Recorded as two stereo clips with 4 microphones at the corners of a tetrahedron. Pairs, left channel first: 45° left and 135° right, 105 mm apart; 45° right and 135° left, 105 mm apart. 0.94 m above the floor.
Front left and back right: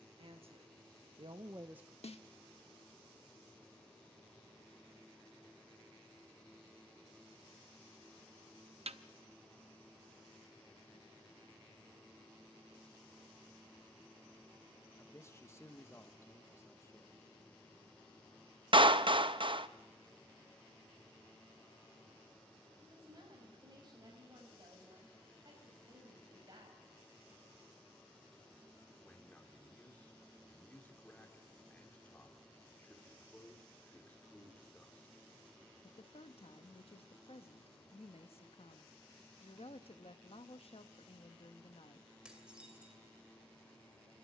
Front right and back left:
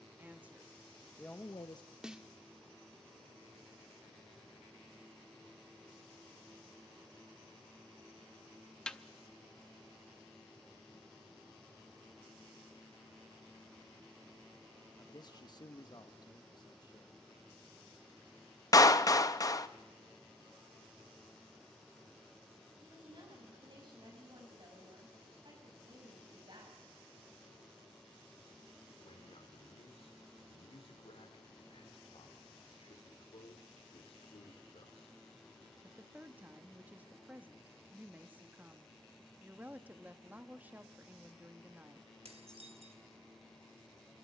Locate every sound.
0.2 s a woman speaking: 155° right, 1.4 m; by 1.9 s 50° right, 0.7 m
2.0 s a snare drum: 50° left, 1.0 m
8.9 s a snare drum: 125° right, 0.6 m
15.0 s a man speaking: 15° right, 1.2 m
18.7 s a clap: 100° right, 0.6 m
22.8 s a woman speaking: 175° left, 6 m
29.0 s a man speaking: 30° right, 3 m
35.8 s a woman speaking: 60° left, 1.0 m
42.2 s dishes clattering: 145° left, 2.5 m